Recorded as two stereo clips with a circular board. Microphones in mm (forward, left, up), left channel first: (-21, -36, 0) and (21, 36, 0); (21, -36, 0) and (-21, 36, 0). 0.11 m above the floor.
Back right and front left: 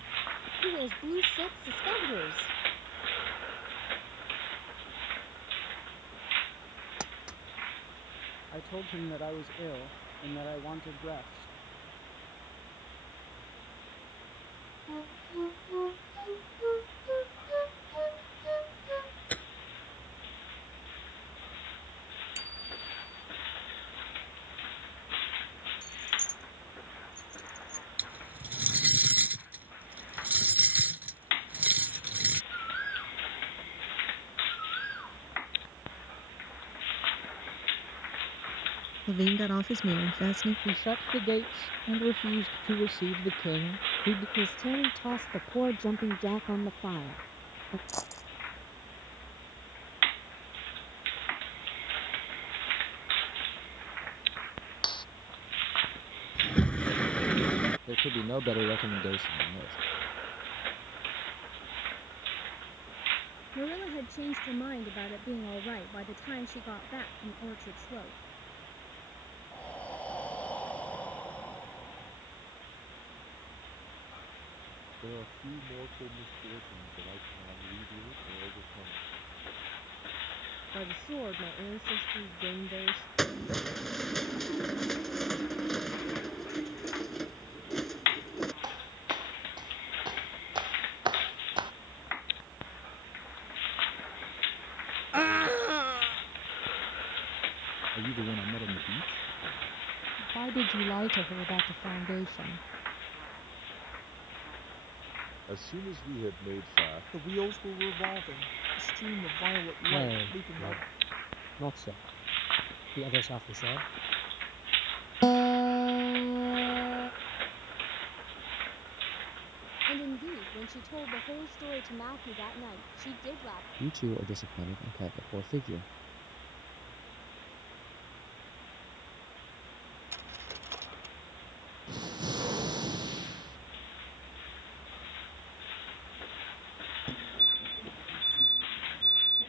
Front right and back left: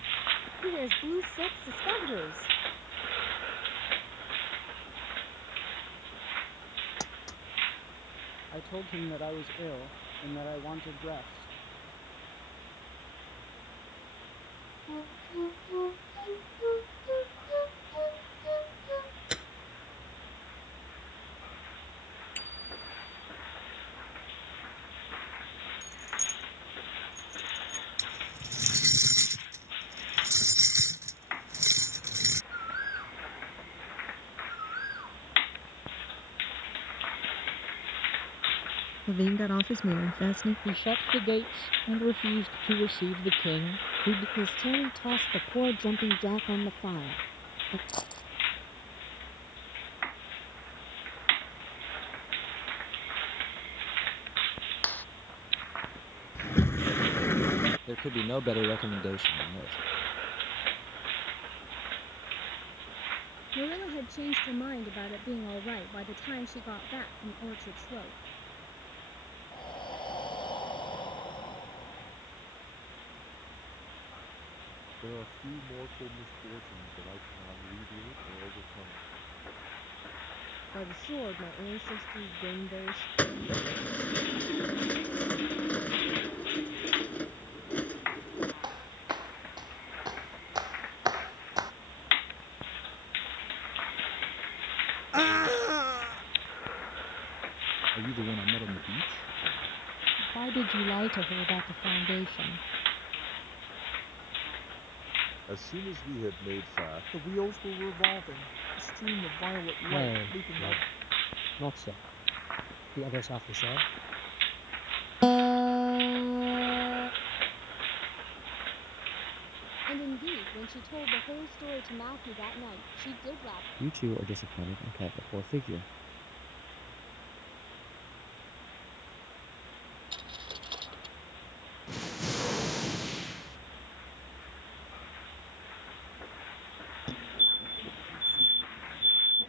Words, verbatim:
Look at this blue ship for scavengers. I told him that I was ill and that I wanted rest. Levine got off his mirror, fastening. He shut the gates and refused to receive the king, who because Terry tossed the poor jumping jack on the fire. There could be no better recommendation than this. Marilla had changed her mind about it being all right by the time she got back from Orchard Slope. There are few mortal misfortunes that I cannot alleviate or overcome. By the sword my ancestors gained their... Are you the one I met on the beach? Why did you lie to her about the foundation? As soon as we had made fast, the wheels were revolving, a stream of violet light no, leaping no, out. Not so. The other softly said. And indeed, when she told the whole story to Matthew that night, she did laugh. You two are disappointed and cut a poor figure.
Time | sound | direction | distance
0.6 | a woman speaking | 55° left | ?
7.0 | crumpling | 15° right | ?
8.5 | a man speaking | 85° right | ?
14.9 | a flute | 35° right | ?
19.3 | tearing paper | 170° right | ?
22.4 | a bicycle bell | 5° left | ?
25.8 | keys jangling | 105° right | ?
28.0 | cutlery clinking | 110° left | ?
32.5 | a bird | 165° left | ?
39.1 | a woman speaking | 30° right | ?
40.6 | a man speaking | 80° right | ?
44.4 | a woman speaking | 45° right | ?
47.9 | a dropped coin | 70° right | ?
54.8 | a clap | 125° right | ?
56.4 | a sliding door | 60° right | ?
57.9 | a man speaking | 30° left | ?
63.5 | a woman speaking | 80° right | ?
69.5 | breathing | 45° right | ?
75.0 | a man speaking | 35° left | ?
80.7 | a woman speaking | 20° right | ?
83.2 | keys jangling | 40° right | ?
88.6 | footsteps | 95° left | ?
95.1 | a scream | 110° left | ?
97.9 | a man speaking | 170° right | ?
100.2 | a woman speaking | 75° right | ?
105.5 | a man speaking | 75° left | ?
107.1 | a woman speaking | straight ahead | ?
109.9 | a man speaking | 95° right | ?
115.2 | a guitar | 160° right | ?
119.9 | a woman speaking | 80° right | ?
123.8 | a man speaking | 70° left | ?
130.1 | a dropped coin | 120° left | ?
131.9 | an explosion | 30° left | ?
137.1 | a fire alarm | 50° right | ?